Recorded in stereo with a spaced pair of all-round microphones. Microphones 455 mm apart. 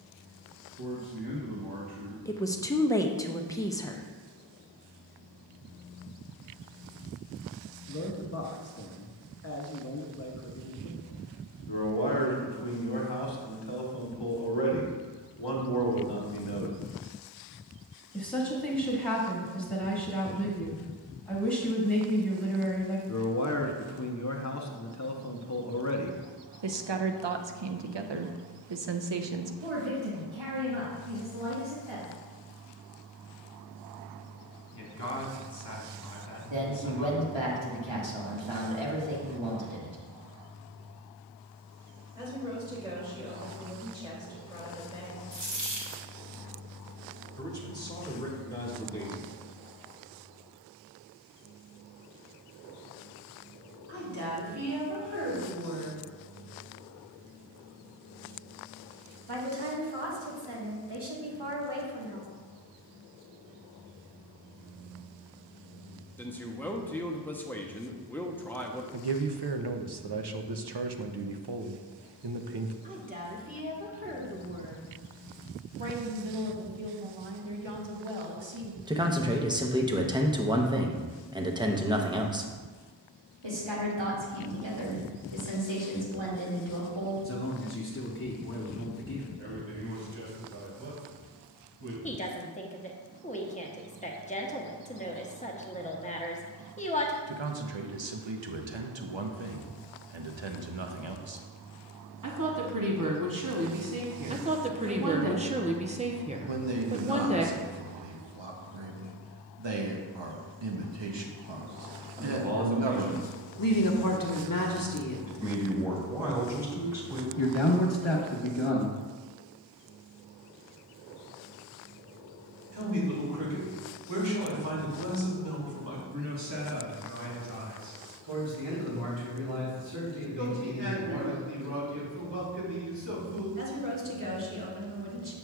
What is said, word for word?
Towards the end of the march, it was too late to appease her. Load the box, then, as you want to play cricket. There are wires between your house and the telephone pole already. One more will not be noted. If such a thing should happen as that I should outlive you, I wish you would make me your literary lecturer. There are wires between your house and the telephone pole already. His scattered thoughts came together. His sensations. Poor victim, carry him up. He's as light as a feather. Yet God can satisfy that. Then he went back to the castle and found everything he wanted in it. As we rose to go, she opened the empty chest and brought out a bag. Richmond saw and recognized the lady. I doubt if he ever heard the word. By the time frost had set in, they should be far away from home. Since you won't yield to persuasion, we'll try what... I give you fair notice that I shall discharge my duty fully in the painful... I doubt if he ever heard the word. Right in the middle of the field of line, there yawns a well exceeding... To concentrate is simply to attend to one thing, and attend to nothing else. His scattered thoughts came together, his sensations blended into a whole... So long as you still keep where we won't forgive. Everything was just as I thought. With... He doesn't think of it. We can't expect gentlemen to notice such little matters. You ought to... To concentrate is simply to attend to one thing, and attend to nothing else. I thought the pretty bird would surely be safe here. I thought the pretty but bird would surely be safe here. When they but one day flop gravely, they are imitation parts. Yeah, well, leaving a part to His Majesty. It may be worthwhile just to explain. Your downward steps have begun. Tell me, little cricket, where shall I find a glass of milk for my Bruno sat up and dried his eyes? Towards the end of the march, we realized the certainty of being taken. Don't be admirably wrought, for welcoming you so full. As we rose to go, she opened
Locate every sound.
0.8 s a man speaking: 55° right (ahead or behind), 1.0 m
2.2 s a woman speaking: 10° left (ahead or behind), 0.5 m
7.9 s a man speaking: 35° left (ahead or behind), 0.7 m
11.7 s a man speaking: 60° left (ahead or behind), 1.1 m
18.1 s a woman speaking: centre (ahead or behind), 1.6 m
23.1 s a man speaking: 40° left (ahead or behind), 0.6 m
26.6 s a woman speaking: 65° right (ahead or behind), 0.6 m
29.6 s a woman speaking: 80° right, 1.2 m
34.7 s a man speaking: 60° left (ahead or behind), 1.4 m
36.5 s a man speaking: 75° right (ahead or behind), 1.5 m
42.1 s a woman speaking: 10° right (ahead or behind), 2.0 m
45.3 s a dropped coin: 65° right (ahead or behind), 1.0 m
47.4 s a man speaking: 10° left (ahead or behind), 1.2 m
53.9 s a woman speaking: 60° right (ahead or behind), 2 m
59.3 s a woman speaking: 60° right (ahead or behind), 1.5 m
66.2 s a man speaking: 5° left (ahead or behind), 0.6 m
68.9 s a man speaking: 60° right (ahead or behind), 0.6 m
72.8 s a woman speaking: 20° right (ahead or behind), 1.2 m
75.8 s a woman speaking: 70° right (ahead or behind), 1.1 m
78.9 s a man speaking: 10° right (ahead or behind), 0.7 m
83.4 s a woman speaking: 70° right (ahead or behind), 2.0 m
87.2 s a man speaking: 30° left (ahead or behind), 0.8 m
89.4 s a man speaking: 75° right (ahead or behind), 3 m
92.0 s a woman speaking: 15° left (ahead or behind), 0.8 m
97.3 s a man speaking: 70° right (ahead or behind), 0.7 m
102.2 s a woman speaking: 45° right (ahead or behind), 0.8 m
104.3 s a woman speaking: 15° right (ahead or behind), 0.6 m
106.5 s a man speaking: 65° right (ahead or behind), 0.8 m
112.2 s a man speaking: 20° right (ahead or behind), 1.2 m
113.6 s a woman speaking: 45° left (ahead or behind), 1.0 m
115.3 s a man speaking: 5° right (ahead or behind), 1.7 m
117.4 s a man speaking: 80° left, 1.1 m
122.7 s a man speaking: 60° right (ahead or behind), 2 m
126.1 s a man speaking: 35° right (ahead or behind), 1.3 m
128.2 s a man speaking: 75° right (ahead or behind), 1.5 m
130.4 s a man speaking: 60° right (ahead or behind), 2.5 m
133.6 s a woman speaking: 30° right (ahead or behind), 2.5 m